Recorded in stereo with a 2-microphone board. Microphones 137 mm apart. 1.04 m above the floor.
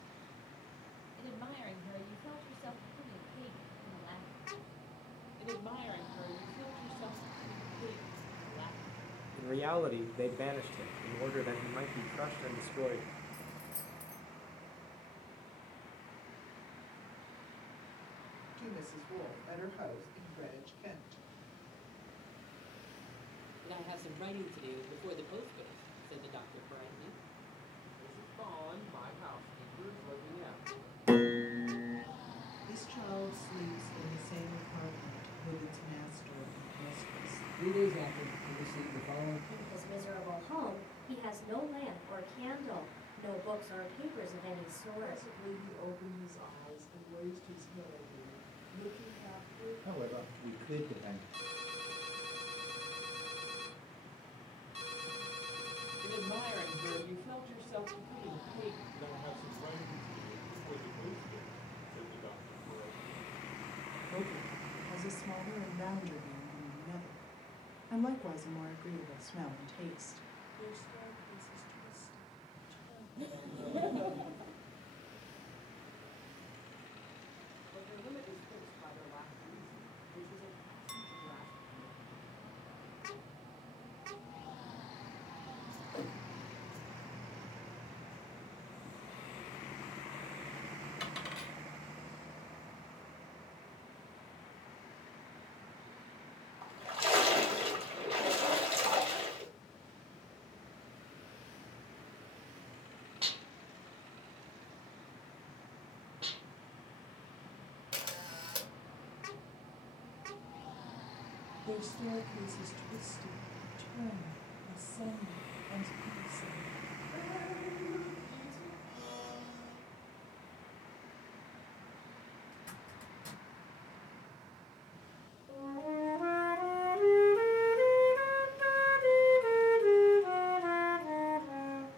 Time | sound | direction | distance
1.2 | a woman speaking | 30° left (ahead or behind) | 1.8 m
5.4 | a woman speaking | 40° left (ahead or behind) | 1.1 m
9.4 | a man speaking | 15° right (ahead or behind) | 0.6 m
13.3 | keys jangling | 60° left (ahead or behind) | 1.4 m
18.6 | a woman speaking | 60° right (ahead or behind) | 3.5 m
23.6 | a man speaking | 45° right (ahead or behind) | 0.8 m
28.0 | a woman speaking | 25° right (ahead or behind) | 0.7 m
31.1 | a piano | 15° right (ahead or behind) | 0.7 m
32.7 | a woman speaking | 65° left (ahead or behind) | 1.6 m
37.6 | a man speaking | 80° right | 2.5 m
39.5 | a woman speaking | 50° right (ahead or behind) | 3.5 m
45.0 | a woman speaking | 75° right (ahead or behind) | 3.5 m
49.9 | a man speaking | 70° right (ahead or behind) | 0.8 m
51.3 | a ringtone | 50° right (ahead or behind) | 1.0 m
56.0 | a woman speaking | 80° right | 2 m
58.9 | a man speaking | 50° left (ahead or behind) | 1.6 m
64.1 | a woman speaking | centre (ahead or behind) | 1.4 m
70.6 | a woman speaking | 45° left (ahead or behind) | 1.5 m
73.2 | laughter | 45° right (ahead or behind) | 0.7 m
77.7 | a man speaking | 5° left (ahead or behind) | 1.2 m
80.9 | a clink | 5° right (ahead or behind) | 0.8 m
85.9 | a thud | 35° left (ahead or behind) | 0.6 m
91.0 | a dropped coin | centre (ahead or behind) | 1.9 m
96.6 | a splash | 45° right (ahead or behind) | 1.3 m
103.2 | dishes clattering | 45° right (ahead or behind) | 0.7 m
107.9 | a camera shutter | 35° right (ahead or behind) | 1.1 m
111.7 | a woman speaking | 40° right (ahead or behind) | 2.5 m
117.1 | dripping | 25° left (ahead or behind) | 1.1 m
118.8 | a blender | 55° right (ahead or behind) | 3 m
122.5 | a zipper | 75° right (ahead or behind) | 1.8 m
125.5 | a flute | 15° right (ahead or behind) | 0.9 m